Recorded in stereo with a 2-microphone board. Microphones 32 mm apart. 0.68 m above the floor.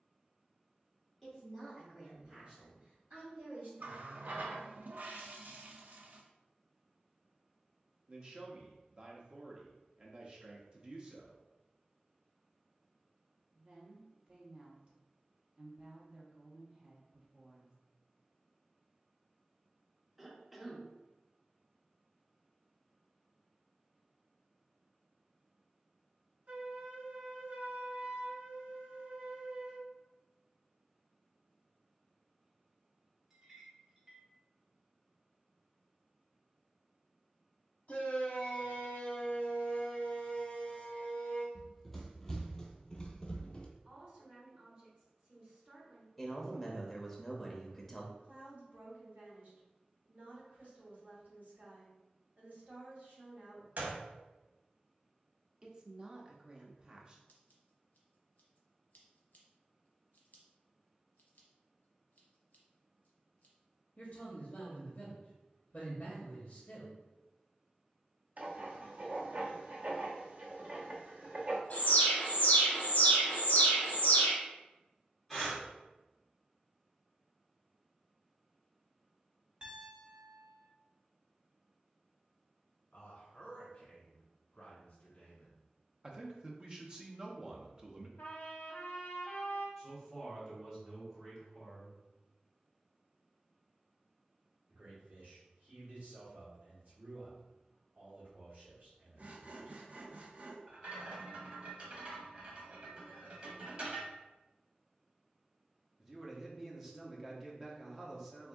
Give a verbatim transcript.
It's not a grand passion. I'm very. Then show me thine authority and thy strength to do so. Then they knelt and bowed their golden head before us. All surrounding objects seemed startling. In all the meadow there was nobody who could tell. Clouds broke and vanished. Not a crystal was left in the sky, and the stars shone out. It's not a grand passion. Your tongue is loud in the village, but in battle it is still. A hurricane, cried Mister Damon. I think that we should see no one till the... So far there was no great harm. The great fish heaved itself up and threw up all the twelve ships and their crews. If you were to hit me in the stomach, I'd give back a hollow sound like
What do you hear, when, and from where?
1.2 s a woman speaking: 5° left (ahead or behind), 1.4 m; by 3.7 s 55° right (ahead or behind), 2.5 m
3.8 s a running tap: 60° right (ahead or behind), 0.5 m
8.1 s a man speaking: 30° right (ahead or behind), 0.8 m
13.5 s a woman speaking: 30° right (ahead or behind), 0.9 m
20.2 s a cough: 5° right (ahead or behind), 0.6 m
26.5 s a flute: 40° right (ahead or behind), 0.6 m
33.3 s a clink: 20° right (ahead or behind), 0.9 m
37.9 s a shout: 45° left (ahead or behind), 1.1 m
41.5 s running footsteps: centre (ahead or behind), 0.9 m; by 43.7 s 30° left (ahead or behind), 0.8 m
43.9 s a woman speaking: 35° right (ahead or behind), 1.2 m
46.2 s a man speaking: 5° left (ahead or behind), 0.7 m
48.1 s a woman speaking: 60° right (ahead or behind), 1.8 m
53.8 s a gunshot: 60° right (ahead or behind), 0.8 m
55.6 s a woman speaking: 25° right (ahead or behind), 0.7 m
57.3 s scissors: 60° left (ahead or behind), 1.4 m
64.0 s a man speaking: 45° left (ahead or behind), 0.9 m
68.4 s writing: 50° right (ahead or behind), 0.8 m
71.7 s an alarm: 55° left (ahead or behind), 1.3 m
75.3 s breathing: centre (ahead or behind), 1.7 m
79.6 s a piano: 30° right (ahead or behind), 1.0 m
82.9 s a man speaking: 45° left (ahead or behind), 1.2 m
86.0 s a man speaking: 25° right (ahead or behind), 0.7 m
88.2 s a trumpet: 65° left (ahead or behind), 0.8 m
89.8 s a man speaking: 15° right (ahead or behind), 1.9 m
94.7 s a man speaking: 55° right (ahead or behind), 1.6 m
99.2 s sawing: 45° right (ahead or behind), 0.6 m
100.7 s a rattle: 40° right (ahead or behind), 0.9 m
106.0 s a man speaking: 10° right (ahead or behind), 0.9 m